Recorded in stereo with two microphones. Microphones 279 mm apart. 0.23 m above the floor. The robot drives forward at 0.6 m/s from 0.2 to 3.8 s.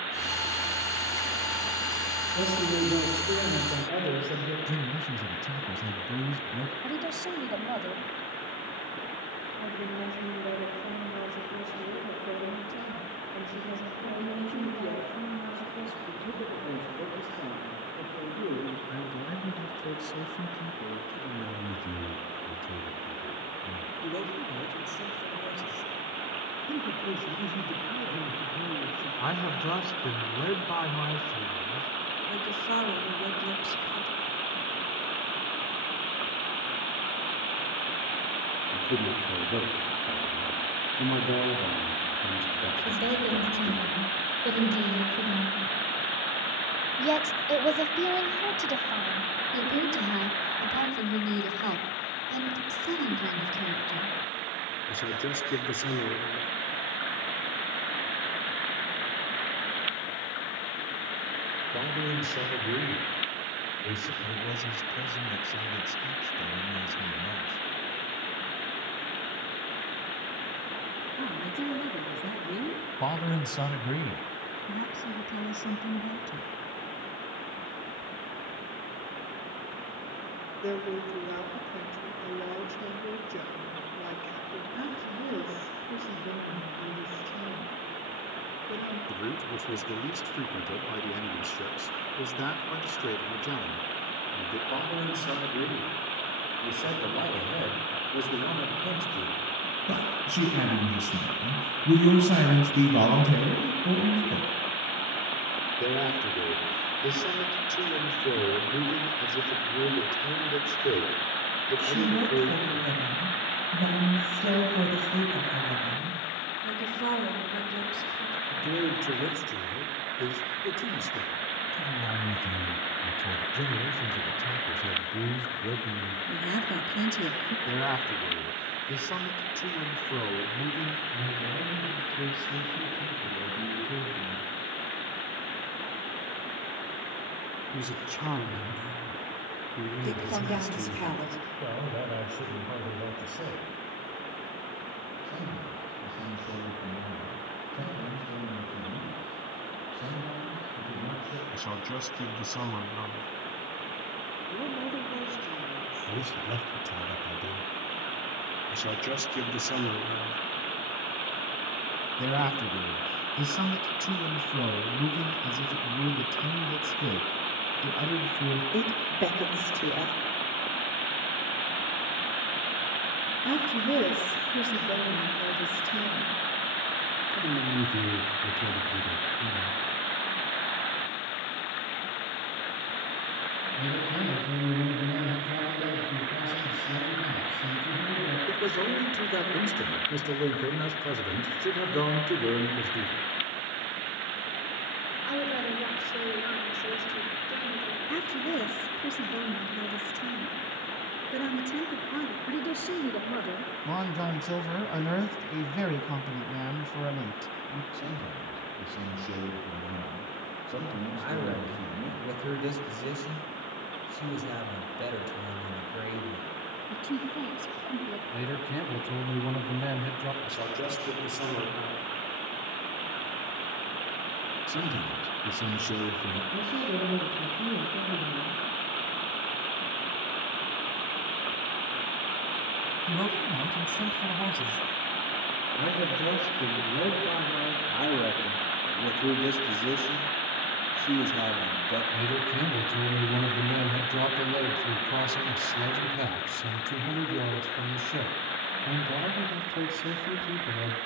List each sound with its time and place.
2.4 s a man speaking: 75° right (ahead or behind), 9.5 m
4.7 s a man speaking: 10° right (ahead or behind), 1.3 m
6.8 s a man speaking: 15° right (ahead or behind), 1.2 m
9.6 s a woman speaking: 70° right (ahead or behind), 5 m
14.0 s a woman speaking: 55° right (ahead or behind), 8.5 m
16.1 s a man speaking: 40° right (ahead or behind), 8.5 m
18.9 s a man speaking: 45° left (ahead or behind), 3.5 m
21.1 s a man speaking: 15° right (ahead or behind), 4 m
24.0 s a man speaking: 15° right (ahead or behind), 4.5 m
26.7 s a man speaking: 45° right (ahead or behind), 2.5 m
29.2 s a man speaking: 15° left (ahead or behind), 1.5 m
32.3 s a woman speaking: 50° right (ahead or behind), 2.0 m
38.7 s a man speaking: 35° right (ahead or behind), 6.5 m
42.9 s a woman speaking: 65° right (ahead or behind), 8 m
47.0 s a woman speaking: 15° right (ahead or behind), 1.0 m
49.5 s a woman speaking: 40° right (ahead or behind), 1.8 m
54.9 s a man speaking: 45° left (ahead or behind), 3.5 m
61.7 s a man speaking: 70° right (ahead or behind), 4.5 m
64.2 s a man speaking: 25° left (ahead or behind), 1.2 m
71.2 s a woman speaking: 25° right (ahead or behind), 2.5 m
73.0 s a man speaking: 15° left (ahead or behind), 0.9 m
74.7 s a woman speaking: 40° left (ahead or behind), 1.6 m
80.6 s a woman speaking: 10° right (ahead or behind), 5 m
84.7 s a woman speaking: 65° right (ahead or behind), 3 m
89.1 s a man speaking: 10° left (ahead or behind), 1.7 m
94.7 s a man speaking: 50° right (ahead or behind), 9 m
99.9 s a man speaking: 55° right (ahead or behind), 5 m
105.8 s a man speaking: 15° left (ahead or behind), 4 m
111.8 s a woman speaking: 60° right (ahead or behind), 7 m
116.6 s a woman speaking: 55° right (ahead or behind), 8.5 m
118.5 s a man speaking: 70° right (ahead or behind), 3 m
121.7 s a man speaking: 20° right (ahead or behind), 1.4 m
123.5 s a man speaking: 10° left (ahead or behind), 3 m
126.3 s a woman speaking: 50° right (ahead or behind), 2 m
127.7 s a man speaking: 5° left (ahead or behind), 1.6 m
131.1 s a man speaking: 60° right (ahead or behind), 8.5 m
137.7 s a woman speaking: 5° right (ahead or behind), 2 m
140.0 s a woman speaking: 75° right (ahead or behind), 5 m
141.6 s a man speaking: 65° right (ahead or behind), 5 m
145.2 s a man speaking: 65° right (ahead or behind), 8.5 m
151.5 s a man speaking: 15° right (ahead or behind), 1.3 m
154.5 s a woman speaking: 5° right (ahead or behind), 5 m
156.1 s a man speaking: 25° right (ahead or behind), 1.7 m
158.7 s a man speaking: 45° right (ahead or behind), 1.5 m
162.2 s a man speaking: 30° right (ahead or behind), 1.6 m
168.7 s a woman speaking: 10° right (ahead or behind), 4 m
173.4 s a woman speaking: 5° right (ahead or behind), 4 m
177.3 s a man speaking: 65° right (ahead or behind), 2.5 m
183.8 s a man speaking: 60° right (ahead or behind), 8.5 m
188.5 s a man speaking: 60° right (ahead or behind), 3 m
195.3 s a woman speaking: 70° right (ahead or behind), 4 m
198.1 s a woman speaking: 5° right (ahead or behind), 3 m
202.5 s a man speaking: 5° left (ahead or behind), 2.5 m
203.8 s a man speaking: centre (ahead or behind), 1.0 m
207.9 s a man speaking: 45° right (ahead or behind), 8.5 m
211.2 s a man speaking: 65° right (ahead or behind), 5 m
216.9 s a woman speaking: 20° right (ahead or behind), 6 m
218.3 s a man speaking: 5° right (ahead or behind), 1.9 m
220.4 s a man speaking: 80° right, 7 m
224.7 s a man speaking: 45° right (ahead or behind), 2 m
226.5 s a woman speaking: 50° right (ahead or behind), 6 m
233.1 s a man speaking: 20° right (ahead or behind), 1.7 m
235.8 s a man speaking: 25° right (ahead or behind), 3 m
237.9 s a man speaking: 20° right (ahead or behind), 5 m
242.1 s a man speaking: 30° right (ahead or behind), 1.8 m
248.8 s a man speaking: 30° right (ahead or behind), 1.4 m